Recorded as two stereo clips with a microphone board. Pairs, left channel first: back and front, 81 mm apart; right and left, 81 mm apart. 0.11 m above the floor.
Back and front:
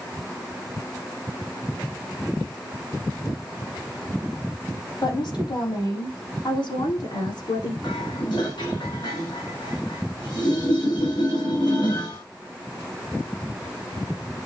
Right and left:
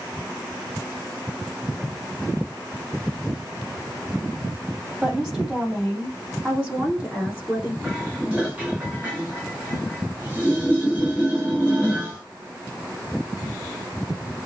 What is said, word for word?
But, Mister Dalmain, I was wanting to ask whether...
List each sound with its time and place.
5.0 s a woman speaking: 170° left, 5 m; by 7.7 s 165° left, 7.5 m
7.8 s dishes clattering: 165° left, 6 m